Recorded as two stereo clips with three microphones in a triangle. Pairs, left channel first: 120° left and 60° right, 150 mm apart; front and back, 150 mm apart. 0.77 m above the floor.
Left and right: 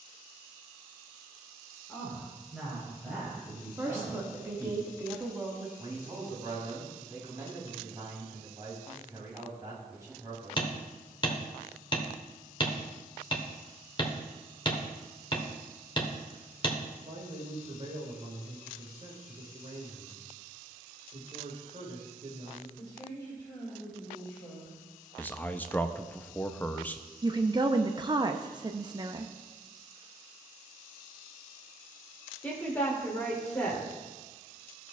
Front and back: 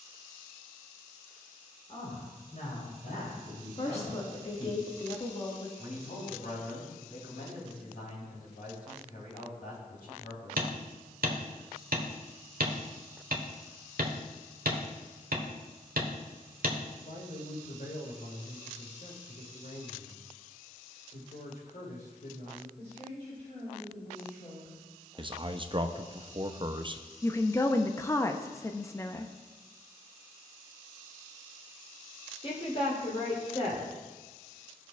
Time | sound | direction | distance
1.9 | a man speaking | 40° left | 3 m
3.8 | a woman speaking | straight ahead | 1.3 m
5.8 | a man speaking | 10° left | 4 m
10.6 | hammering | straight behind | 1.1 m
17.1 | a man speaking | 15° right | 3 m
22.8 | a woman speaking | 55° left | 4 m
25.2 | a man speaking | 170° right | 0.5 m
27.2 | a woman speaking | 50° right | 0.6 m
32.4 | a woman speaking | 40° left | 3 m